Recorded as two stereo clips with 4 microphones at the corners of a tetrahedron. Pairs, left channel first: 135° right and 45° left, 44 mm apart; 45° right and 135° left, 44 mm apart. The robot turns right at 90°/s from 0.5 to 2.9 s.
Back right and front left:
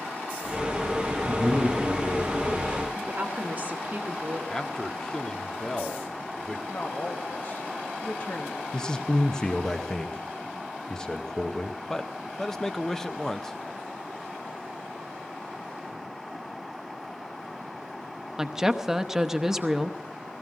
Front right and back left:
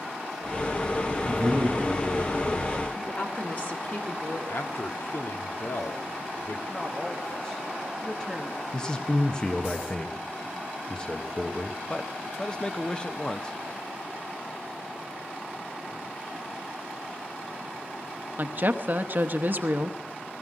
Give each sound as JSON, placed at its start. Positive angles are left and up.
{"t": 1.1, "sound": "a man speaking", "azimuth_deg": 135, "distance_m": 7.5}
{"t": 3.0, "sound": "a woman speaking", "azimuth_deg": -5, "distance_m": 2.0}
{"t": 4.5, "sound": "a man speaking", "azimuth_deg": -60, "distance_m": 1.4}
{"t": 6.7, "sound": "a woman speaking", "azimuth_deg": -125, "distance_m": 1.2}
{"t": 8.7, "sound": "a man speaking", "azimuth_deg": -90, "distance_m": 1.0}
{"t": 11.9, "sound": "a man speaking", "azimuth_deg": -75, "distance_m": 0.6}
{"t": 18.4, "sound": "a woman speaking", "azimuth_deg": 125, "distance_m": 0.9}